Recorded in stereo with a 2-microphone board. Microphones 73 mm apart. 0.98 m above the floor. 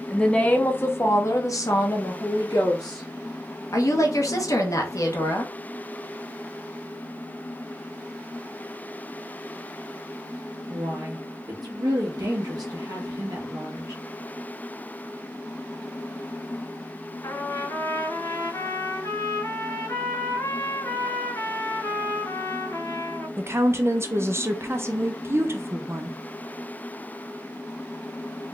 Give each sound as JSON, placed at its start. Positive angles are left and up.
{"t": 0.1, "sound": "a woman speaking", "side_deg": 5, "distance_m": 0.7}
{"t": 3.7, "sound": "a woman speaking", "side_deg": 50, "distance_m": 0.9}
{"t": 10.7, "sound": "a woman speaking", "side_deg": -60, "distance_m": 1.3}
{"t": 17.2, "sound": "a trumpet", "side_deg": 55, "distance_m": 1.9}
{"t": 23.4, "sound": "a woman speaking", "side_deg": -35, "distance_m": 0.6}